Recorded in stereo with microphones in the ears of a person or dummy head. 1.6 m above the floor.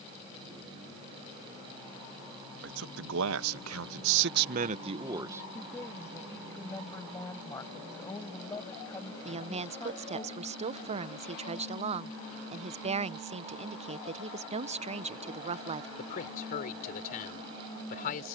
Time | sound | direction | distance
2.6 | a man speaking | 70° right (ahead or behind) | ?
5.5 | a woman speaking | 10° left (ahead or behind) | ?
9.2 | a woman speaking | 35° right (ahead or behind) | ?
16.0 | a man speaking | 50° left (ahead or behind) | ?